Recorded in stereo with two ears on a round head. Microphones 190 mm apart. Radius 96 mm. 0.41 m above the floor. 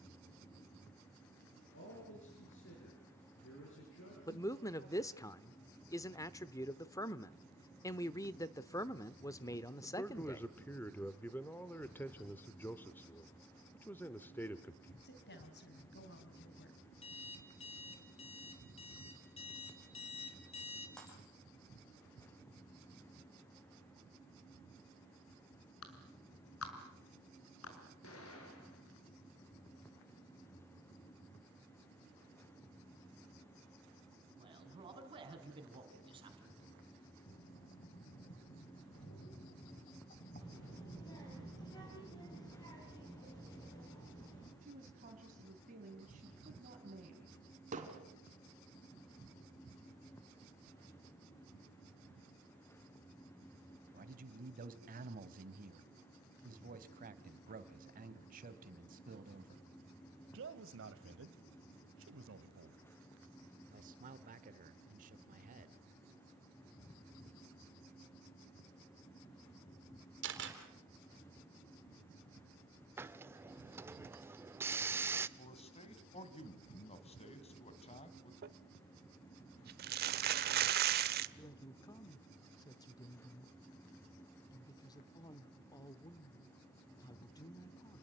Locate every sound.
1.7 s a man speaking: 60° left (ahead or behind), 8 m
4.3 s a man speaking: 15° left (ahead or behind), 0.8 m
9.8 s a man speaking: 10° left (ahead or behind), 1.1 m
15.0 s a woman speaking: 55° left (ahead or behind), 3.5 m
17.0 s an alarm clock: 30° left (ahead or behind), 3 m
21.0 s breaking glass: 5° left (ahead or behind), 9 m
25.8 s a clap: 70° left (ahead or behind), 5 m
28.0 s an explosion: 75° left (ahead or behind), 7.5 m
34.4 s a man speaking: 25° right (ahead or behind), 5 m
37.3 s breathing: 40° left (ahead or behind), 3 m
40.4 s a child speaking: 20° left (ahead or behind), 8.5 m
44.6 s a woman speaking: 35° right (ahead or behind), 3 m
47.7 s hammering: 35° right (ahead or behind), 3.5 m
53.9 s a man speaking: 45° right (ahead or behind), 2 m
60.3 s a man speaking: 65° right (ahead or behind), 1.9 m
63.7 s a man speaking: 40° right (ahead or behind), 1.1 m
70.2 s a camera shutter: 55° right (ahead or behind), 4 m
73.0 s a hiss: 10° right (ahead or behind), 0.7 m
75.4 s a man speaking: 30° left (ahead or behind), 2.5 m
78.4 s crumpling: 50° right (ahead or behind), 1.1 m
81.4 s a woman speaking: 20° left (ahead or behind), 0.9 m